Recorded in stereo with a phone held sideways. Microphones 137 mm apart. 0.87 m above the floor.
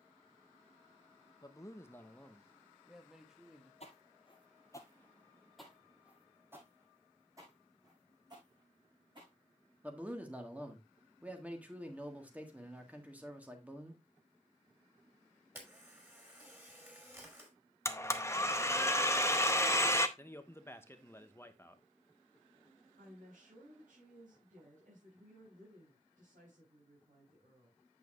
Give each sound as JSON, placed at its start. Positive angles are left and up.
{"t": 1.4, "sound": "a man speaking", "side_deg": 30, "distance_m": 0.7}
{"t": 3.8, "sound": "footsteps", "side_deg": 50, "distance_m": 1.5}
{"t": 9.8, "sound": "a man speaking", "side_deg": -10, "distance_m": 1.6}
{"t": 15.6, "sound": "a camera shutter", "side_deg": -15, "distance_m": 3.0}
{"t": 17.9, "sound": "a blender", "side_deg": 20, "distance_m": 0.6}
{"t": 20.2, "sound": "a man speaking", "side_deg": 15, "distance_m": 0.7}
{"t": 23.0, "sound": "a woman speaking", "side_deg": -85, "distance_m": 4.5}